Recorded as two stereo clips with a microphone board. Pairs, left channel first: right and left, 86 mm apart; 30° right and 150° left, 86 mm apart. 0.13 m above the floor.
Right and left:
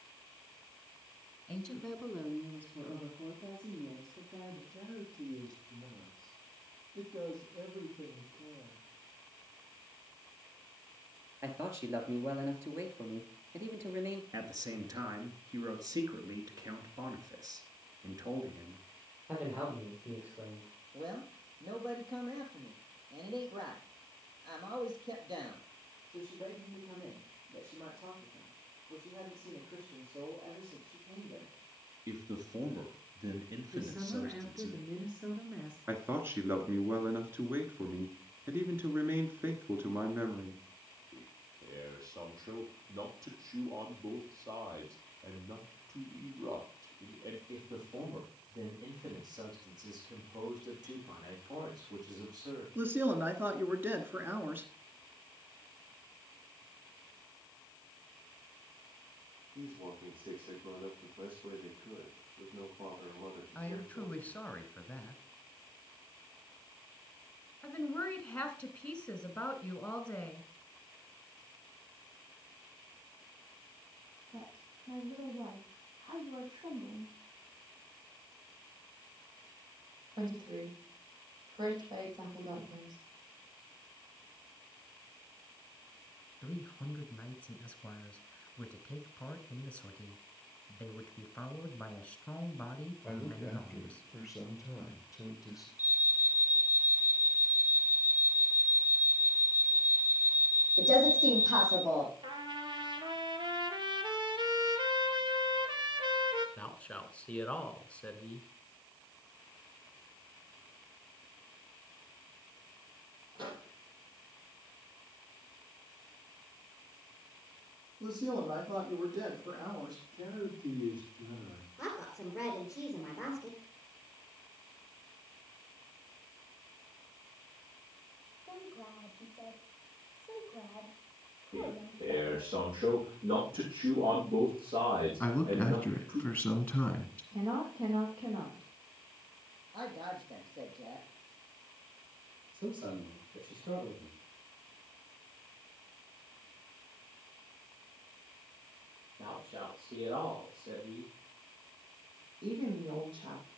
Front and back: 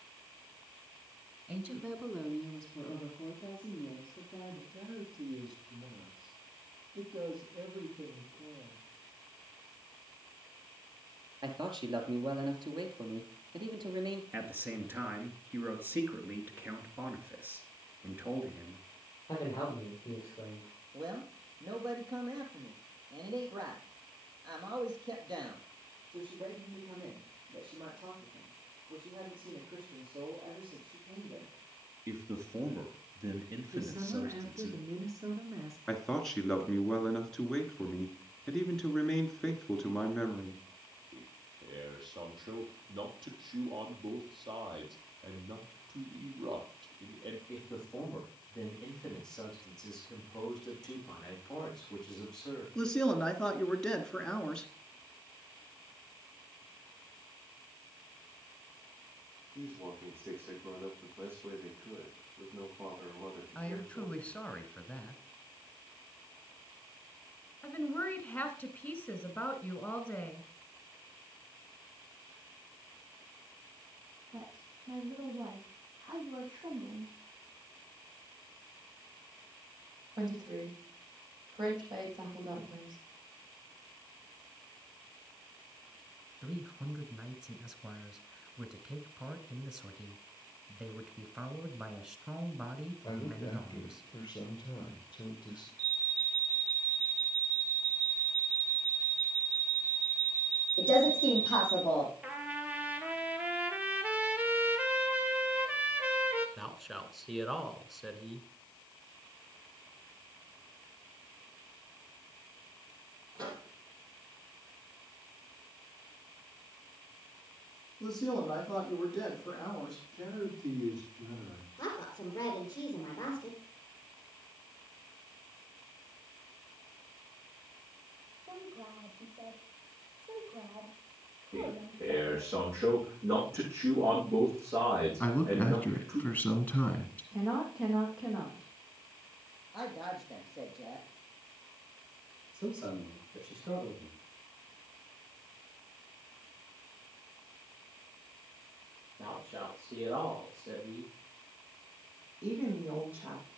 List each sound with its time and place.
1.5 s a woman speaking: 155° right, 1.4 m; by 4.6 s 35° left, 4 m
4.7 s a man speaking: 130° left, 4.5 m
11.4 s a man speaking: 140° left, 2 m
14.3 s a man speaking: 95° left, 1.9 m
19.3 s a man speaking: 20° left, 4.5 m
20.9 s a man speaking: 120° left, 3 m
26.1 s a man speaking: 140° left, 4 m
32.1 s a man speaking: 110° left, 1.9 m
33.7 s a woman speaking: 165° left, 1.4 m
35.9 s a man speaking: 50° left, 1.3 m
41.1 s a man speaking: 140° left, 3 m
47.5 s a man speaking: 55° left, 7 m
52.8 s a woman speaking: 40° left, 1.3 m
59.5 s a man speaking: 85° left, 7 m
63.5 s a man speaking: 70° right, 1.2 m
67.6 s a woman speaking: 60° right, 1.2 m
74.3 s a woman speaking: 120° left, 6.5 m
80.2 s a woman speaking: 120° left, 7.5 m
86.4 s a man speaking: 140° right, 1.2 m
93.0 s a man speaking: 5° left, 2 m
95.8 s an alarm: 20° left, 4 m
100.8 s a woman speaking: 40° left, 5.5 m
102.2 s a trumpet: 80° left, 1.1 m
106.6 s a man speaking: 125° right, 1.0 m
113.3 s a microwave: 115° left, 4 m
118.0 s a woman speaking: 55° left, 6.5 m
120.1 s a man speaking: 115° left, 8.5 m
121.8 s a woman speaking: 15° left, 2.5 m
128.5 s a woman speaking: 170° left, 3.5 m
131.5 s a man speaking: 90° left, 7.5 m
135.2 s a man speaking: 60° right, 1.5 m
137.3 s a woman speaking: 70° left, 6 m
139.7 s a woman speaking: 60° left, 3.5 m
142.5 s a man speaking: 70° left, 7.5 m
149.2 s a man speaking: 95° left, 5.5 m
152.4 s a woman speaking: 80° left, 5.5 m